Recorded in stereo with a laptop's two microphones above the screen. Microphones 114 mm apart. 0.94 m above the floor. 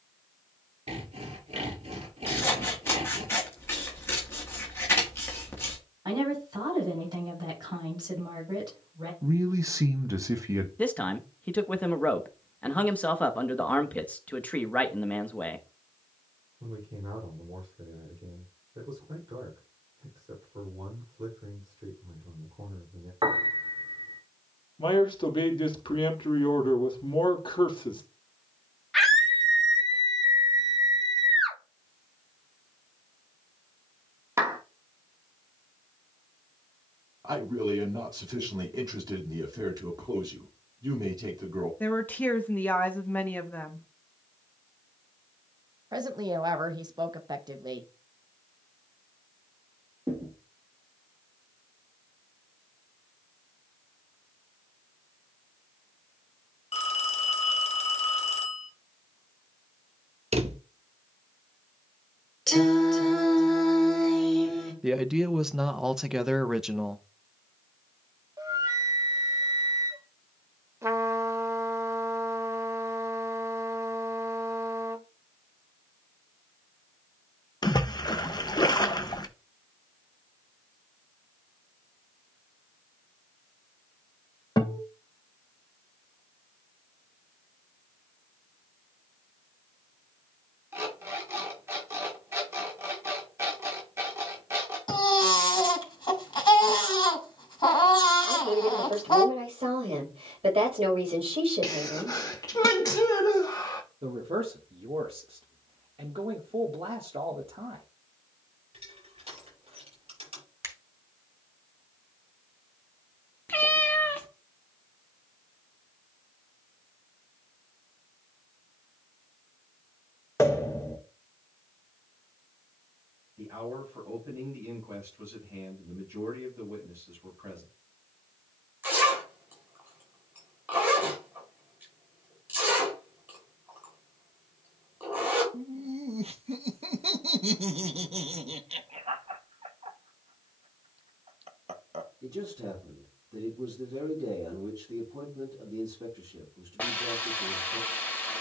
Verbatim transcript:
I never thought of anything of that kind, said Margaret. Really seemed as if he had... This time he took with him a rope and hung himself up under the armpits to a tree right in the man's way. When we came out on the Morskaya again, it was quite dark, except for one flickering streetlight on the corner of the network. Myers obeyed this peremptory order with more curses. I really am not sufficiently interested in the affair to oppose you. You may take the girl. There were tears in the eyes of many of them. Presently, however, he spoke effectively. Time. The idea was not altogether original. But that's no reason she should hate him. The reverse of your system. And going full blast all the time. The hour for opening the inquest was at hand, and the majority of the witnesses were present. It just happened that it was the very day on which the appointment of the inspectorship was to be brought before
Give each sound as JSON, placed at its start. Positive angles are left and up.
{"t": 0.9, "sound": "sawing", "side_deg": -70, "distance_m": 2.5}
{"t": 2.3, "sound": "scissors", "side_deg": 20, "distance_m": 1.5}
{"t": 6.0, "sound": "a woman speaking", "side_deg": -40, "distance_m": 4.5}
{"t": 9.2, "sound": "a man speaking", "side_deg": -25, "distance_m": 0.6}
{"t": 10.8, "sound": "a man speaking", "side_deg": 15, "distance_m": 1.1}
{"t": 16.6, "sound": "a man speaking", "side_deg": -40, "distance_m": 3.0}
{"t": 23.2, "sound": "a piano", "side_deg": -40, "distance_m": 0.9}
{"t": 24.8, "sound": "a man speaking", "side_deg": 45, "distance_m": 1.7}
{"t": 28.9, "sound": "a scream", "side_deg": 0, "distance_m": 1.7}
{"t": 34.4, "sound": "a clap", "side_deg": -25, "distance_m": 1.2}
{"t": 37.2, "sound": "a man speaking", "side_deg": -35, "distance_m": 2.0}
{"t": 41.8, "sound": "a woman speaking", "side_deg": 15, "distance_m": 0.8}
{"t": 45.9, "sound": "a woman speaking", "side_deg": -35, "distance_m": 0.7}
{"t": 50.1, "sound": "a thud", "side_deg": -25, "distance_m": 4.0}
{"t": 56.7, "sound": "a phone ringing", "side_deg": 65, "distance_m": 0.9}
{"t": 60.3, "sound": "a drawer", "side_deg": -65, "distance_m": 0.9}
{"t": 62.5, "sound": "singing", "side_deg": 5, "distance_m": 1.3}
{"t": 64.8, "sound": "a man speaking", "side_deg": -5, "distance_m": 0.6}
{"t": 68.4, "sound": "a flute", "side_deg": -30, "distance_m": 1.3}
{"t": 70.8, "sound": "a trumpet", "side_deg": -25, "distance_m": 0.8}
{"t": 77.6, "sound": "a splash", "side_deg": 35, "distance_m": 0.6}
{"t": 84.6, "sound": "a guitar", "side_deg": 35, "distance_m": 2.5}
{"t": 90.7, "sound": "an alarm clock", "side_deg": -20, "distance_m": 1.5}
{"t": 94.9, "sound": "a baby crying", "side_deg": 40, "distance_m": 2.5}
{"t": 98.2, "sound": "a woman speaking", "side_deg": -60, "distance_m": 4.5}
{"t": 101.6, "sound": "a sneeze", "side_deg": 35, "distance_m": 1.1}
{"t": 104.0, "sound": "a man speaking", "side_deg": -55, "distance_m": 1.4}
{"t": 108.7, "sound": "crushing", "side_deg": -60, "distance_m": 5.0}
{"t": 110.6, "sound": "a finger snap", "side_deg": -25, "distance_m": 2.5}
{"t": 113.5, "sound": "a cat meowing", "side_deg": 20, "distance_m": 0.7}
{"t": 120.4, "sound": "a pop", "side_deg": 25, "distance_m": 1.7}
{"t": 123.4, "sound": "a man speaking", "side_deg": -25, "distance_m": 5.0}
{"t": 128.8, "sound": "a zipper", "side_deg": -15, "distance_m": 3.0}
{"t": 135.5, "sound": "laughter", "side_deg": -60, "distance_m": 0.9}
{"t": 142.2, "sound": "a man speaking", "side_deg": -35, "distance_m": 5.0}
{"t": 146.8, "sound": "a hiss", "side_deg": 15, "distance_m": 2.0}